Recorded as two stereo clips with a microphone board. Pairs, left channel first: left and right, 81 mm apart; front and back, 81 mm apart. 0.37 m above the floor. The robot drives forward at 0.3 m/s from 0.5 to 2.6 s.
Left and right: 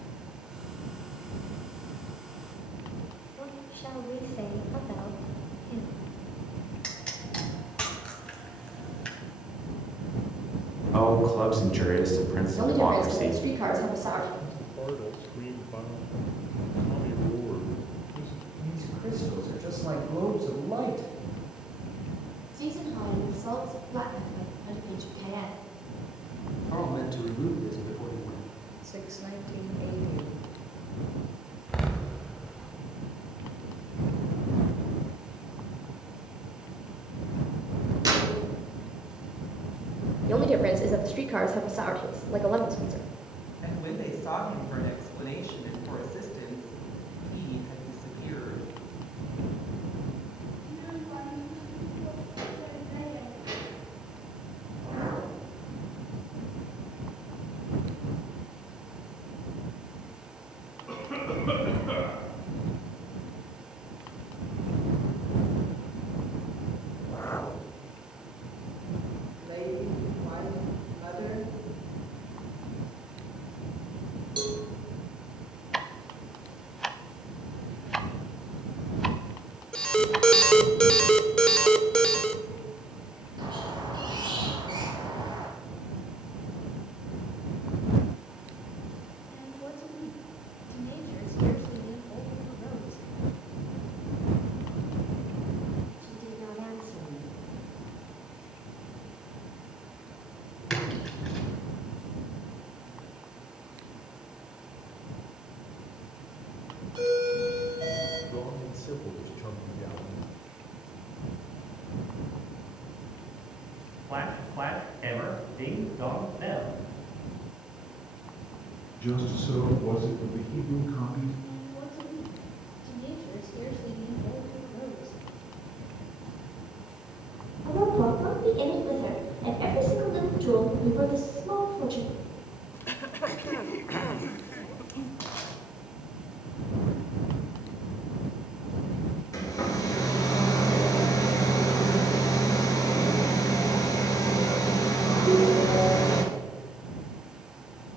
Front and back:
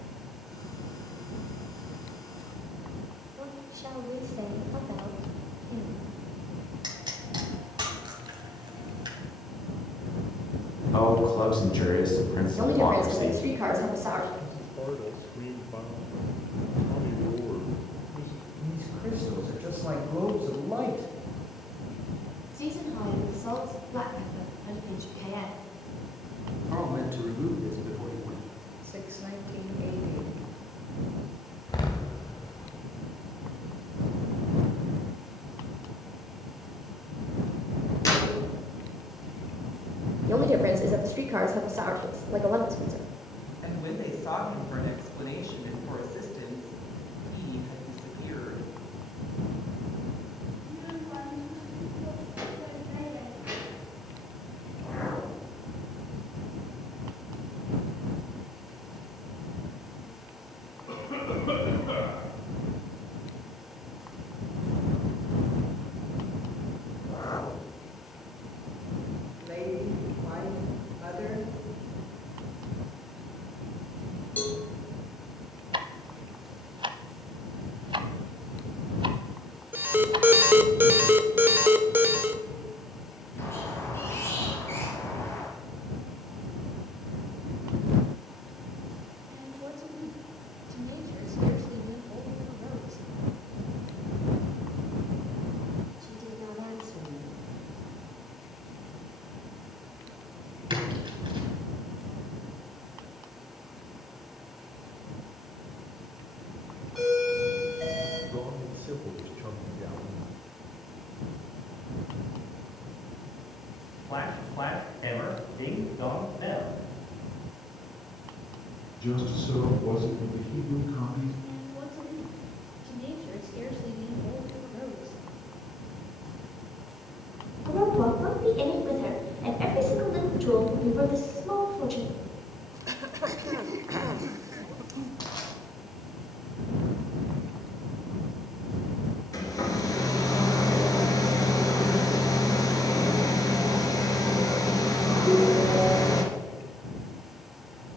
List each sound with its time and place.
3.4 s a woman speaking: 150° left, 1.9 m
6.8 s a pop: 165° left, 2 m
10.9 s a man speaking: straight ahead, 3.5 m
12.6 s a woman speaking: 125° right, 3 m
14.4 s a man speaking: 35° left, 1.0 m
18.6 s a man speaking: 120° right, 1.6 m
22.5 s a woman speaking: 55° right, 4 m
26.7 s a man speaking: 120° left, 2.5 m
28.8 s a woman speaking: 130° right, 1.8 m
31.7 s a door slam: 5° left, 1.6 m
38.0 s a clap: 50° right, 6 m
40.3 s a woman speaking: 165° right, 0.9 m
43.6 s a woman speaking: 40° left, 2.5 m
50.6 s a child speaking: 110° right, 3 m
54.7 s a whoosh: 70° right, 3.5 m
60.9 s a cough: 5° left, 3.5 m
67.0 s a whoosh: 35° left, 0.7 m
69.4 s a woman speaking: 110° right, 5.5 m
74.4 s a cowbell: 70° right, 2 m
75.7 s ticking: 175° left, 0.7 m
79.7 s an alarm: 155° left, 0.8 m
83.4 s a squeak: 60° right, 3 m
89.3 s a woman speaking: 145° left, 1.9 m
96.0 s a woman speaking: 155° right, 2.5 m
100.7 s a splash: 175° left, 4 m
107.0 s a doorbell: 90° right, 3.5 m
108.3 s a man speaking: 125° left, 1.6 m
114.1 s a man speaking: 35° right, 3 m
119.0 s a man speaking: 25° left, 4.5 m
121.4 s a woman speaking: 85° left, 1.7 m
127.7 s a woman speaking: 90° right, 5 m
132.7 s throat clearing: 145° left, 0.5 m
135.2 s crushing: 30° left, 2.5 m
139.3 s a hair dryer: 45° left, 1.9 m
145.2 s a ringtone: 45° right, 5.5 m